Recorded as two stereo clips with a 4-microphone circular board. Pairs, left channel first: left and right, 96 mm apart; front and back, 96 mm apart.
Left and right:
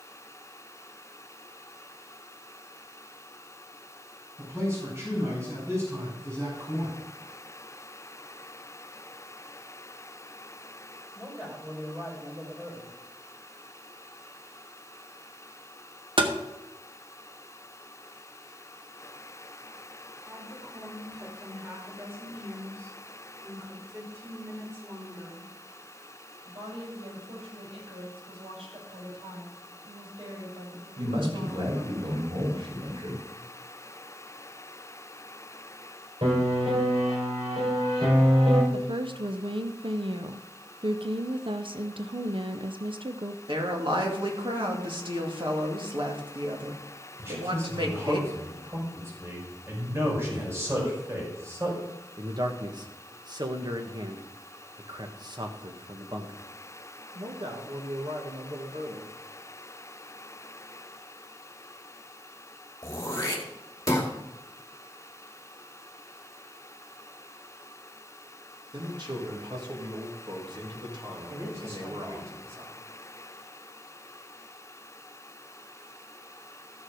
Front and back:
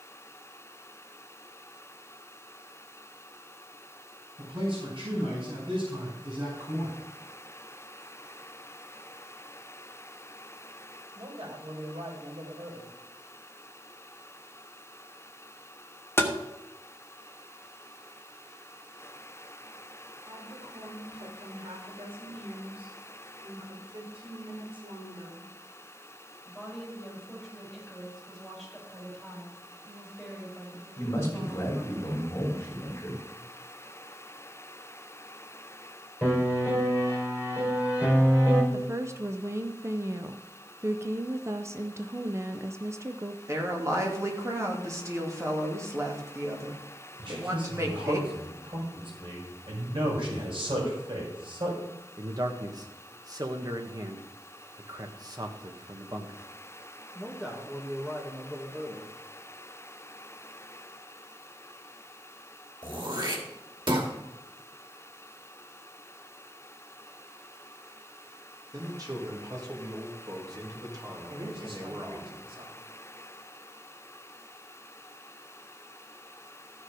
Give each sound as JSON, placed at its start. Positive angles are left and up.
{"t": 4.4, "sound": "a man speaking", "azimuth_deg": -150, "distance_m": 5.5}
{"t": 11.2, "sound": "a man speaking", "azimuth_deg": -165, "distance_m": 4.5}
{"t": 16.2, "sound": "tapping", "azimuth_deg": -65, "distance_m": 1.2}
{"t": 20.2, "sound": "a woman speaking", "azimuth_deg": -155, "distance_m": 4.5}
{"t": 26.4, "sound": "a woman speaking", "azimuth_deg": -90, "distance_m": 6.5}
{"t": 31.0, "sound": "a man speaking", "azimuth_deg": -65, "distance_m": 3.5}
{"t": 36.2, "sound": "a piano", "azimuth_deg": -100, "distance_m": 3.5}
{"t": 38.7, "sound": "a woman speaking", "azimuth_deg": -120, "distance_m": 0.6}
{"t": 43.5, "sound": "a woman speaking", "azimuth_deg": -120, "distance_m": 2.0}
{"t": 47.2, "sound": "a man speaking", "azimuth_deg": -155, "distance_m": 5.0}
{"t": 52.2, "sound": "a man speaking", "azimuth_deg": -130, "distance_m": 1.5}
{"t": 57.1, "sound": "a man speaking", "azimuth_deg": -95, "distance_m": 1.8}
{"t": 62.8, "sound": "throat clearing", "azimuth_deg": 150, "distance_m": 2.0}
{"t": 68.7, "sound": "a man speaking", "azimuth_deg": -130, "distance_m": 2.5}
{"t": 71.3, "sound": "a man speaking", "azimuth_deg": -155, "distance_m": 3.0}